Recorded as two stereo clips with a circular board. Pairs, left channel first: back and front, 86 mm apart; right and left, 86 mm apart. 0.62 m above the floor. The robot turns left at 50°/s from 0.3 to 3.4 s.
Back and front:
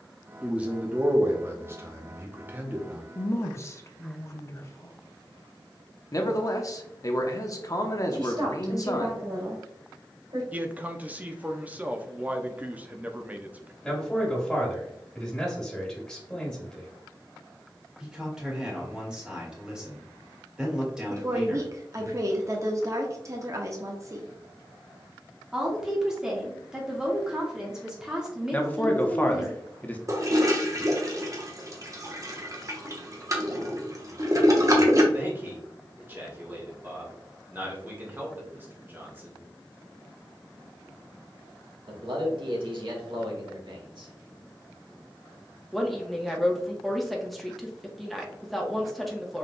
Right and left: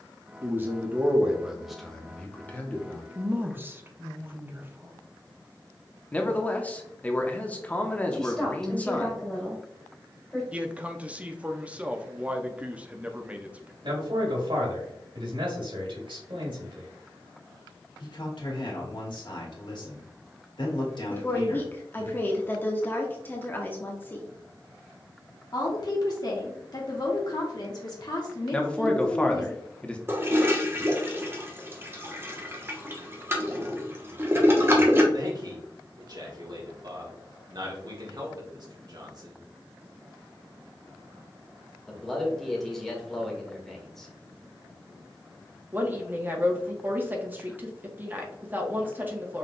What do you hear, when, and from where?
0.4 s a man speaking: 70° left, 0.8 m; by 3.0 s 65° right, 0.8 m
3.1 s a woman speaking: 155° left, 0.7 m; by 5.0 s 140° left, 0.7 m
6.1 s a man speaking: 155° right, 0.9 m
8.1 s a woman speaking: 5° right, 2.5 m
10.5 s a man speaking: 40° left, 0.5 m
13.8 s a man speaking: 100° left, 2 m
18.0 s a man speaking: 80° right, 1.9 m
21.1 s a woman speaking: 30° right, 0.8 m
25.5 s a woman speaking: 80° right, 1.1 m
28.5 s a man speaking: 150° right, 0.8 m
30.1 s a toilet flushing: 35° left, 1.0 m
35.1 s a man speaking: 65° left, 1.4 m
41.9 s a man speaking: 5° right, 1.6 m
45.7 s a woman speaking: 90° left, 0.9 m